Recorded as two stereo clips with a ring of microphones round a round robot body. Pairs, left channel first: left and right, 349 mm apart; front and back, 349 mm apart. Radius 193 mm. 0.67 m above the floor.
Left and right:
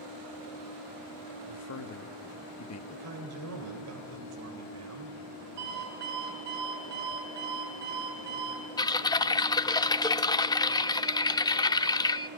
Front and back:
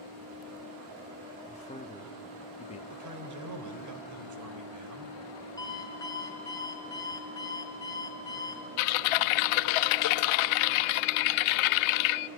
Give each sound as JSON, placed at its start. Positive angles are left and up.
{"t": 1.5, "sound": "a man speaking", "azimuth_deg": 65, "distance_m": 1.4}
{"t": 2.9, "sound": "a man speaking", "azimuth_deg": -140, "distance_m": 2.5}
{"t": 5.6, "sound": "an alarm clock", "azimuth_deg": -80, "distance_m": 5.5}
{"t": 8.8, "sound": "typing on a keyboard", "azimuth_deg": 10, "distance_m": 0.5}